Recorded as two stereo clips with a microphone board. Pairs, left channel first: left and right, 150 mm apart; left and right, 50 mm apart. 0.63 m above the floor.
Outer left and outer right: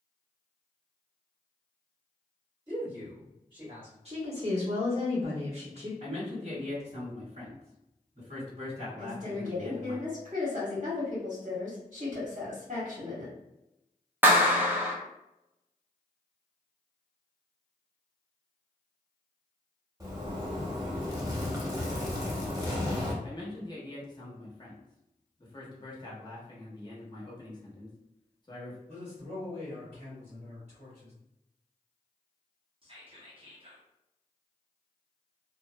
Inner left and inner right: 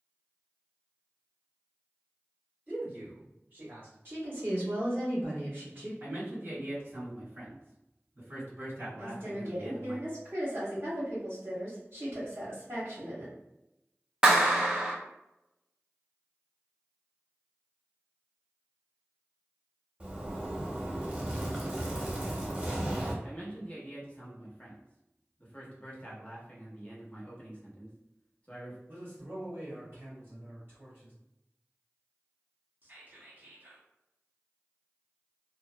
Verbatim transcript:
She can see as well as anybody if she chooses. I mentioned the idea to some of my friends. The first to burst out As laughing dinner was a game, of and mine. as criticizing other people's dinners, she took satisfaction in it. I mentioned the idea to some of my friends. The first to burst out laughing at the end of my opening sentence, so I ref- Let us throw away our candles and our torches.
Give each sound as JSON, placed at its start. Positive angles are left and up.
{"t": 2.7, "sound": "a man speaking", "side_deg": -30, "distance_m": 1.5}
{"t": 4.0, "sound": "a woman speaking", "side_deg": -45, "distance_m": 1.5}
{"t": 6.0, "sound": "a man speaking", "side_deg": -45, "distance_m": 2.0}
{"t": 9.0, "sound": "a woman speaking", "side_deg": -55, "distance_m": 1.5}
{"t": 14.2, "sound": "a clap", "side_deg": -15, "distance_m": 0.6}
{"t": 20.0, "sound": "a zipper", "side_deg": -25, "distance_m": 0.7}
{"t": 23.2, "sound": "a man speaking", "side_deg": 30, "distance_m": 0.8}
{"t": 28.9, "sound": "a man speaking", "side_deg": -45, "distance_m": 1.8}
{"t": 32.8, "sound": "whispering", "side_deg": -35, "distance_m": 0.8}